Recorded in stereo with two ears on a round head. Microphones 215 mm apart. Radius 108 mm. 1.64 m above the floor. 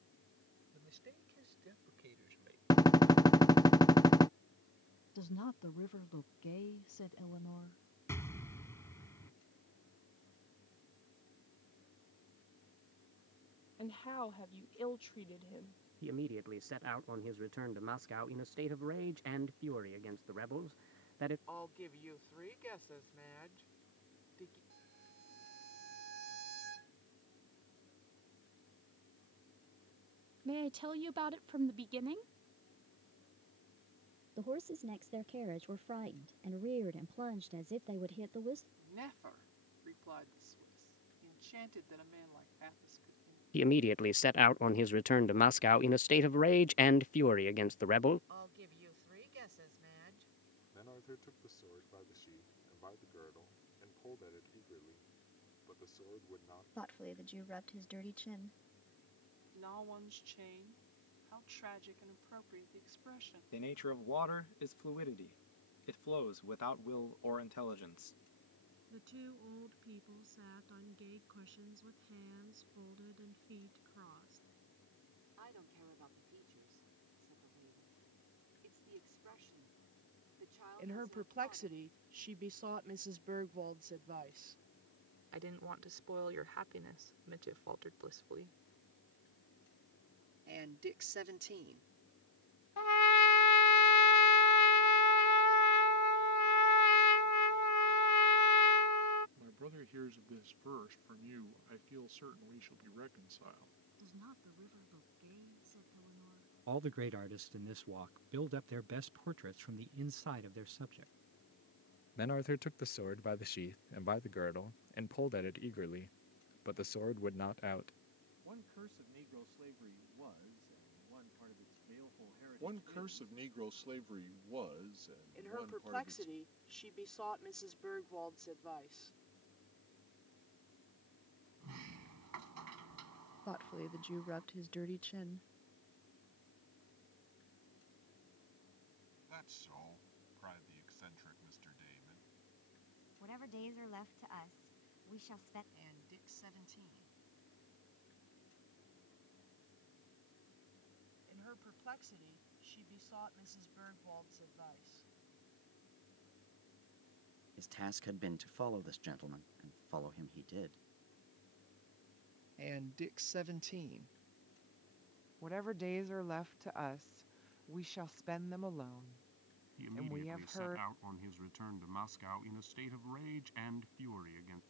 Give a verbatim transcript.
The mistake his deprecators made. "Does not the river look gay?" said Elinor. "And how have you ill-treated him?" He immediately set out on his return to Moscow in a state of rage and fury against the rebels, that if... I'll give you three guesses, Madge. Did you... May I tell you about it from the beginning? The horses next their carriage were frightened, and reared and plunged as if they would hit the whistle. "Never," replied the Swiss, enchanted that a man like Athos could... He immediately set out on his return to Moscow in a state of rage and fury against the rebel. "I'll give you three guesses, Madge." Then Arthur took the sword by the sheath and by the girdle, and pulled at it eagerly, but the sword would not... Thoughtfully the Jew rubbed his dirty chin. "Nolwen's chain? How tragic and appropriate the expression." "The nature of water is fluidity. It flows without will or intelligence." The two old people sat on gay cushions with hands folded and feet crossed. "I don't care about the features," said the lady. "It's the expression. The child..." In her perplexity, she besought Missus Bergwald's advice. "I didn't want to spoil your happiness," Mitya faltered blissfully. "And Dick's seventeen." "Brother hears of this first from you, I feel certain we shall be reconciled." "Does not the river look gay?" said Elinor. All the great artists in this walk build up their best portraits from the inside of their subject. Then Arthur took the sword by the sheath and by the girdle, and pulled at it eagerly, but the sword would not out. One curse of Negro slavery was, and one part of its baleful heritage... One curse of Negro slavery was, and in her perplexity, its... she besought Missus Bergwald's advice. Thoughtfully the Jew rubbed his dirty chin. "That's so," cried the eccentric Mister Damon. "Whatever days are left to us, we shall spend..." And Dick's seventeen. In her perplexity, she besought Missus Bergwald's advice. His task had been to follow this gentleman, and follow him he did. And Dick's seventeen. Whatever days are left to us, we shall spend them alone. He immediately and we have set heard... out on his return to Moscow in a state of rage and fury against...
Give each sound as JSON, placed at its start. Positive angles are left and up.
{"t": 0.7, "sound": "a man speaking", "side_deg": -45}
{"t": 2.7, "sound": "a gunshot", "side_deg": 15}
{"t": 5.2, "sound": "a woman speaking", "side_deg": 85}
{"t": 8.1, "sound": "an explosion", "side_deg": 10}
{"t": 13.8, "sound": "a woman speaking", "side_deg": 20}
{"t": 16.0, "sound": "a man speaking", "side_deg": -45}
{"t": 21.5, "sound": "a woman speaking", "side_deg": 5}
{"t": 24.7, "sound": "a violin", "side_deg": -45}
{"t": 30.4, "sound": "a woman speaking", "side_deg": -20}
{"t": 34.4, "sound": "a woman speaking", "side_deg": -25}
{"t": 38.8, "sound": "a woman speaking", "side_deg": -85}
{"t": 43.5, "sound": "a man speaking", "side_deg": 30}
{"t": 48.3, "sound": "a woman speaking", "side_deg": -45}
{"t": 50.7, "sound": "a man speaking", "side_deg": 15}
{"t": 56.8, "sound": "a woman speaking", "side_deg": 5}
{"t": 59.5, "sound": "a woman speaking", "side_deg": -70}
{"t": 63.5, "sound": "a man speaking", "side_deg": 80}
{"t": 68.9, "sound": "a woman speaking", "side_deg": -50}
{"t": 75.4, "sound": "a woman speaking", "side_deg": -75}
{"t": 80.8, "sound": "a woman speaking", "side_deg": -35}
{"t": 85.3, "sound": "a woman speaking", "side_deg": -55}
{"t": 90.5, "sound": "a man speaking", "side_deg": -45}
{"t": 92.8, "sound": "a trumpet", "side_deg": 70}
{"t": 99.4, "sound": "a man speaking", "side_deg": -55}
{"t": 104.0, "sound": "a woman speaking", "side_deg": -70}
{"t": 106.7, "sound": "a man speaking", "side_deg": -50}
{"t": 112.2, "sound": "a man speaking", "side_deg": 35}
{"t": 118.4, "sound": "a man speaking", "side_deg": -85}
{"t": 122.6, "sound": "a man speaking", "side_deg": -20}
{"t": 125.3, "sound": "a woman speaking", "side_deg": 0}
{"t": 131.6, "sound": "a sliding door", "side_deg": -65}
{"t": 133.4, "sound": "a woman speaking", "side_deg": 5}
{"t": 139.3, "sound": "a man speaking", "side_deg": -85}
{"t": 143.2, "sound": "a woman speaking", "side_deg": 80}
{"t": 145.7, "sound": "a man speaking", "side_deg": -70}
{"t": 151.3, "sound": "a woman speaking", "side_deg": -70}
{"t": 157.6, "sound": "a man speaking", "side_deg": -60}
{"t": 162.6, "sound": "a man speaking", "side_deg": -30}
{"t": 165.4, "sound": "a woman speaking", "side_deg": 0}
{"t": 169.8, "sound": "a man speaking", "side_deg": -85}